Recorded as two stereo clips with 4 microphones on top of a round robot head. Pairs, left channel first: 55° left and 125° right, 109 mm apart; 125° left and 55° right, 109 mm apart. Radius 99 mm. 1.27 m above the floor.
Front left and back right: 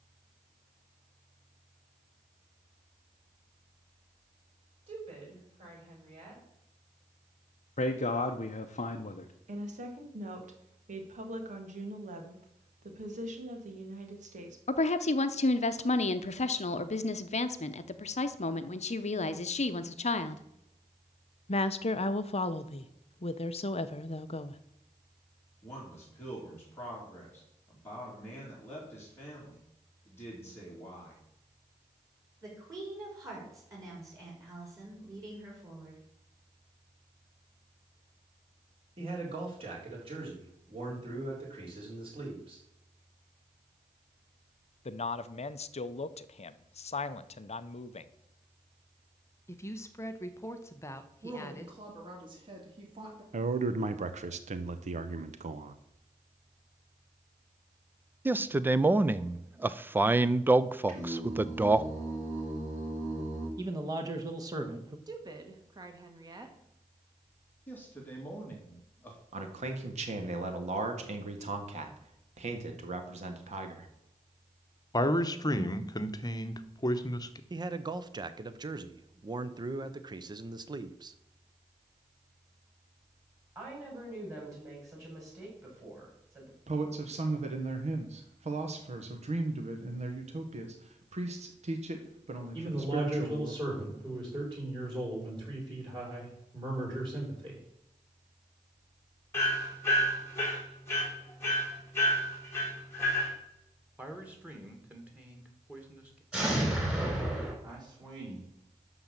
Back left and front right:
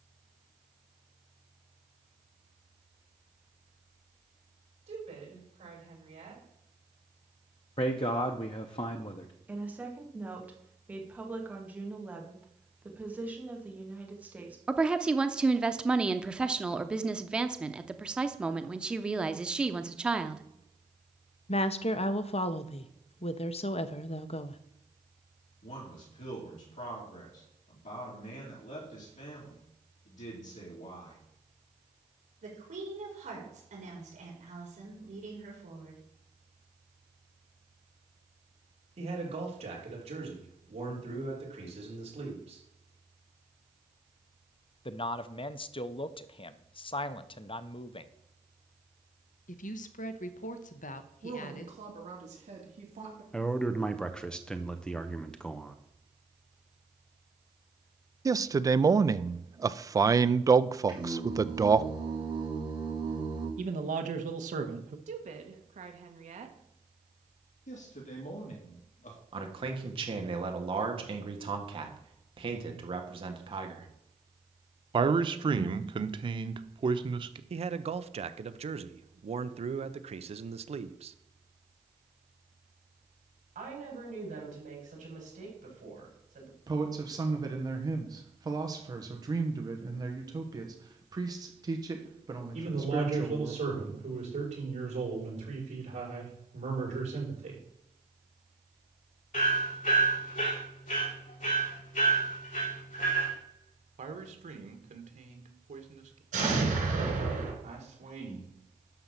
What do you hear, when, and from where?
4.9 s a woman speaking: 85° right, 5.5 m
7.8 s a man speaking: 80° left, 0.7 m
9.5 s a woman speaking: 130° right, 2.0 m
14.7 s a woman speaking: 30° left, 0.7 m
21.5 s a woman speaking: 90° left, 0.6 m
25.6 s a man speaking: 125° left, 3 m
32.4 s a woman speaking: 65° right, 5 m
39.0 s a man speaking: 85° right, 4 m
44.9 s a man speaking: 85° left, 0.6 m
49.5 s a woman speaking: 120° left, 0.8 m
51.2 s a woman speaking: 75° right, 2.5 m
53.3 s a man speaking: 150° right, 0.8 m
58.2 s a man speaking: 70° right, 0.6 m
60.9 s singing: 105° right, 2.5 m
63.6 s a man speaking: 65° right, 1.0 m
65.1 s a woman speaking: 70° right, 1.6 m
67.7 s a man speaking: 130° left, 2.5 m
69.3 s a man speaking: 100° right, 1.6 m
74.9 s a man speaking: 5° right, 0.8 m
77.5 s a man speaking: 75° right, 0.7 m
83.5 s a woman speaking: 60° right, 5 m
86.7 s a man speaking: 110° right, 1.3 m
92.5 s a man speaking: 75° right, 6 m
99.3 s hammering: 125° left, 3.5 m
104.0 s a man speaking: 45° right, 1.8 m
106.3 s an explosion: 45° right, 3.5 m
107.6 s a man speaking: 70° right, 4 m